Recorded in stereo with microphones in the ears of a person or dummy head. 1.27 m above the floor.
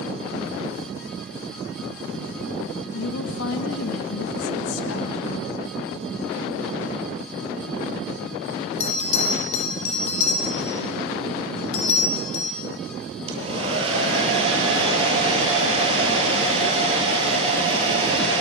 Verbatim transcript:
You will find it a magnificent spectacle.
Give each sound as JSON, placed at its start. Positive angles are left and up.
{"t": 2.9, "sound": "a woman speaking", "side_deg": 70, "distance_m": 1.4}
{"t": 8.8, "sound": "a bell", "side_deg": 35, "distance_m": 6.0}
{"t": 13.3, "sound": "a hair dryer", "side_deg": -35, "distance_m": 7.5}